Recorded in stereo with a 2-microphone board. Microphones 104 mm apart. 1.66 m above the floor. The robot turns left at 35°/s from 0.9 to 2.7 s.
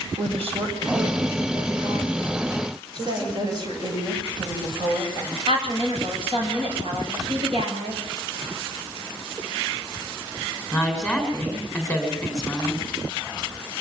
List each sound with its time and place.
0.2 s a woman speaking: 70° right, 6 m; by 3.6 s 135° right, 6 m
2.9 s a woman speaking: 45° right (ahead or behind), 8 m
5.5 s a woman speaking: 65° right (ahead or behind), 8.5 m
10.7 s a woman speaking: 5° left (ahead or behind), 8 m